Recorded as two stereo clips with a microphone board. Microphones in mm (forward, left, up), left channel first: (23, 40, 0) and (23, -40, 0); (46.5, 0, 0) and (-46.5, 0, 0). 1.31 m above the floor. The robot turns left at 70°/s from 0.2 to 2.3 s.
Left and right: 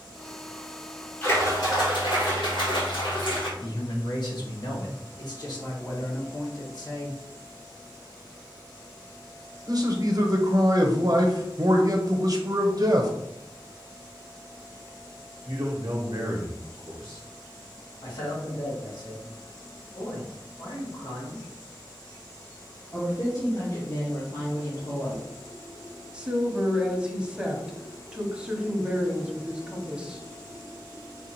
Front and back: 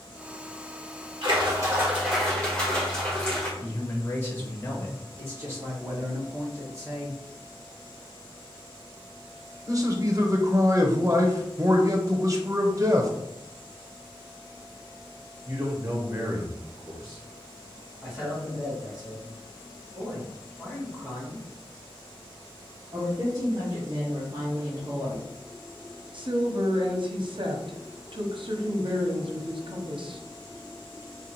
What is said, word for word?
The human race as we know it is just like whether an appointed say, "This is neither the cry of life nor yet the whisper of death." You don't know Mary, of course. I sat up in bed and I said, "Boy, why are you crying?" Over fifteen hundred men were finally in Troy. Silver, as he sat, took certain bearings with his compass.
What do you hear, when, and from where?
1.2 s a splash: 155° left, 1.6 m; by 3.5 s 80° left, 1.6 m
3.6 s a man speaking: 65° left, 1.4 m
5.2 s a man speaking: 120° left, 1.7 m
9.7 s a man speaking: 130° right, 0.9 m
15.5 s a man speaking: 120° right, 0.7 m
18.0 s a man speaking: 90° left, 2.5 m
22.9 s a woman speaking: 135° left, 1.0 m
26.1 s a woman speaking: 170° right, 0.9 m